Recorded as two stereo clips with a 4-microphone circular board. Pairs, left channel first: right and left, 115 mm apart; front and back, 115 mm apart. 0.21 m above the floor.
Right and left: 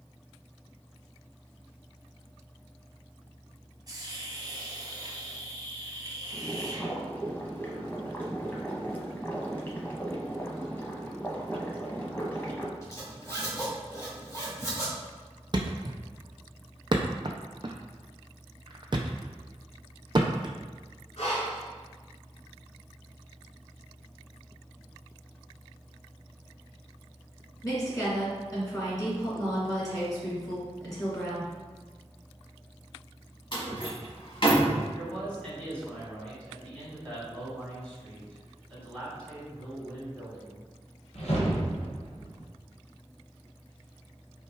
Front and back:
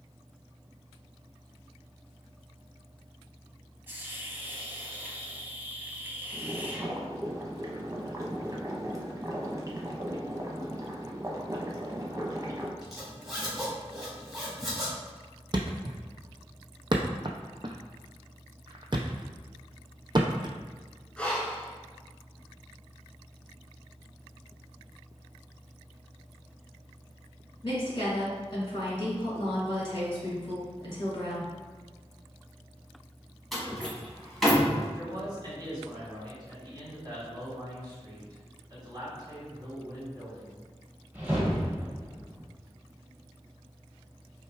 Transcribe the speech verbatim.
Mix together and fry in deep hot lard by the tablespoonful until brown. There was and is, when I write, at the end of that low-lying street, a dilapidated little wooden building.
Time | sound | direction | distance
3.9 | a hiss | 120° left | 0.6 m
6.3 | boiling | 155° right | 0.7 m
12.8 | a zipper | 95° right | 1.4 m
15.5 | a thud | 135° left | 0.5 m
21.2 | breathing | 80° right | 0.9 m
27.6 | a woman speaking | 35° right | 1.9 m
33.5 | a door slam | 90° right | 1.1 m
35.0 | a man speaking | 165° right | 1.9 m
41.1 | a whoosh | 105° right | 1.4 m